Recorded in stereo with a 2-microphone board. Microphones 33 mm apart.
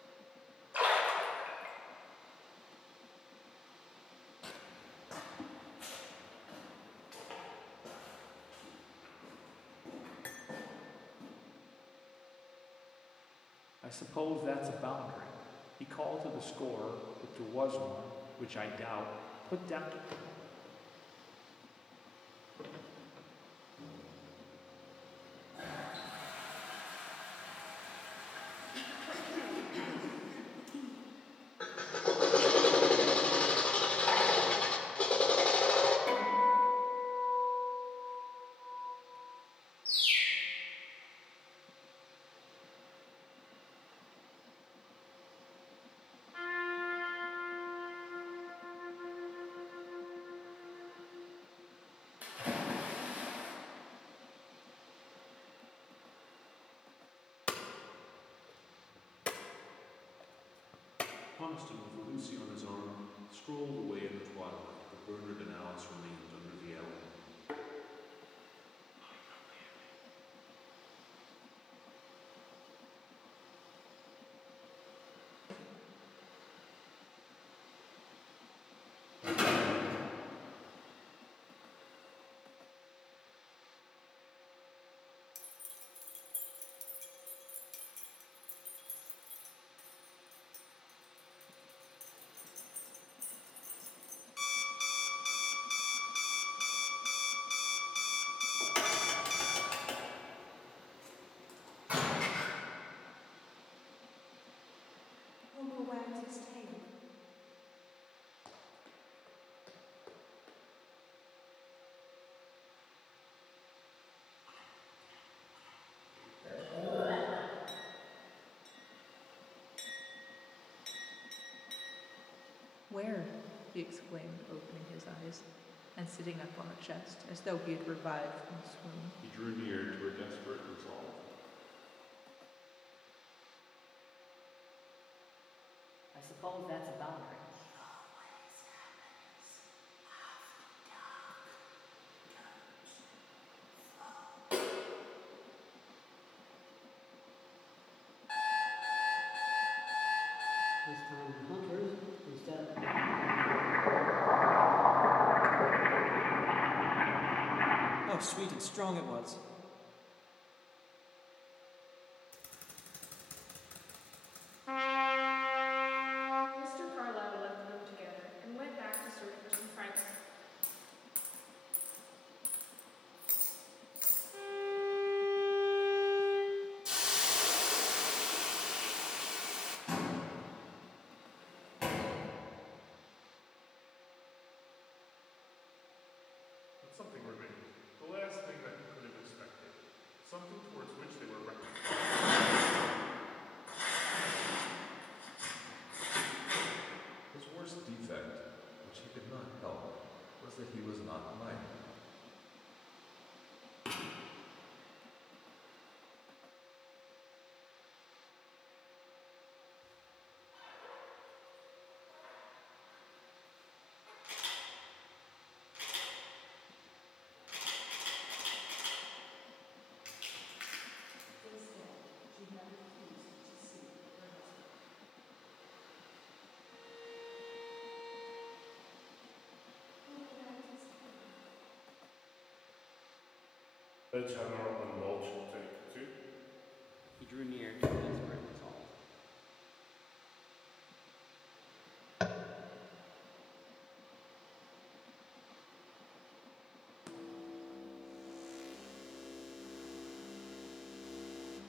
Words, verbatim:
I suppose that's a boundary. He called to the scorer, if there was one, which I doubt, put down. Coniston, with Lucy on his arm, strolled away in the twilight, but Bernard and Alice remained under the elm. Where? He exclaimed, opening his eyes and sitting up on a chest, as though he had revived from a swoon. He drew near to a desperate resolve. I suppose that's a boundary. This time the hunters, instead of how sweet and strong it was. Mister Carlyle left the room together and went back to search for some Franks. But something remained. The last thing that he could have expected. Something towards which they were reckoned. His worst defect, which he could not help, was that he was not mine. The general and Mulch will take the two. He drew near to his desperate resolve.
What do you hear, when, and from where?
0.7 s a splash: 65° right (ahead or behind), 1.6 m
4.4 s footsteps: 10° left (ahead or behind), 0.8 m
10.2 s cutlery clinking: 60° left (ahead or behind), 0.6 m
13.8 s a man speaking: 20° left (ahead or behind), 0.8 m
19.9 s a drawer: 45° right (ahead or behind), 0.8 m
23.8 s a microwave: 55° right (ahead or behind), 1.1 m
25.5 s a toilet flushing: 80° right, 3 m
28.6 s throat clearing: 25° left (ahead or behind), 1.7 m
31.6 s a drill: 40° left (ahead or behind), 0.7 m
36.1 s a guitar: 10° right (ahead or behind), 1.9 m
39.9 s a bird: 65° left (ahead or behind), 1.7 m
46.3 s a trumpet: 25° right (ahead or behind), 1.7 m
52.2 s a splash: 60° right (ahead or behind), 1.9 m
57.5 s hammering: 40° left (ahead or behind), 0.6 m
61.4 s a man speaking: 10° left (ahead or behind), 1.6 m
67.5 s a thud: 70° right (ahead or behind), 1.2 m
69.0 s whispering: 20° right (ahead or behind), 1.2 m
75.5 s a snare drum: 15° right (ahead or behind), 1.4 m
79.2 s a rattle: 40° right (ahead or behind), 2.5 m
85.3 s keys jangling: centre (ahead or behind), 1.0 m
89.8 s keys jangling: 10° left (ahead or behind), 0.9 m
94.4 s an alarm clock: 5° left (ahead or behind), 0.7 m
98.6 s a crack: 25° left (ahead or behind), 1.6 m
101.9 s a door slam: 55° right (ahead or behind), 3.5 m
105.5 s a woman speaking: 20° left (ahead or behind), 1.7 m
108.5 s running footsteps: 75° left (ahead or behind), 2.5 m; by 110.6 s 60° left (ahead or behind), 1.7 m
114.5 s chewing: 85° right, 3.5 m
117.7 s a clink: 15° left (ahead or behind), 1.9 m
122.9 s a woman speaking: 5° right (ahead or behind), 0.6 m
129.2 s a man speaking: 15° left (ahead or behind), 1.1 m
136.1 s a man speaking: 45° left (ahead or behind), 1.3 m
137.5 s whispering: 50° right (ahead or behind), 1.6 m
144.5 s a snare drum: 55° right (ahead or behind), 2 m
148.3 s an alarm clock: 30° left (ahead or behind), 2.5 m
150.8 s a man speaking: 25° right (ahead or behind), 1.9 m
152.8 s boiling: 65° left (ahead or behind), 1.2 m
158.1 s a man speaking: 10° right (ahead or behind), 0.6 m
162.3 s typing on a keyboard: 80° left, 0.9 m
164.7 s a trumpet: 5° right (ahead or behind), 0.6 m
166.6 s a woman speaking: 25° right (ahead or behind), 1.9 m
168.9 s a dropped coin: 50° right (ahead or behind), 1.0 m
174.3 s a violin: 75° right (ahead or behind), 0.6 m
176.8 s a hiss: 25° right (ahead or behind), 0.7 m
179.9 s a door slam: 10° left (ahead or behind), 3 m
186.8 s a man speaking: 65° left (ahead or behind), 2.5 m
191.6 s tearing paper: 75° left (ahead or behind), 1.4 m
197.3 s a man speaking: 15° left (ahead or behind), 1.8 m
203.8 s writing: 15° left (ahead or behind), 1.7 m
209.8 s a squeak: 10° right (ahead or behind), 3 m
214.2 s a camera shutter: 70° right (ahead or behind), 3 m
220.1 s crumpling: 40° right (ahead or behind), 2 m
221.4 s a woman speaking: 30° right (ahead or behind), 2.5 m
226.6 s a violin: 50° left (ahead or behind), 1.5 m
230.0 s a woman speaking: 15° left (ahead or behind), 3 m
234.1 s hammering: 65° right (ahead or behind), 1.6 m
237.2 s a man speaking: 35° left (ahead or behind), 0.7 m
242.2 s tapping: 15° right (ahead or behind), 0.5 m
247.1 s a microwave: 10° right (ahead or behind), 0.8 m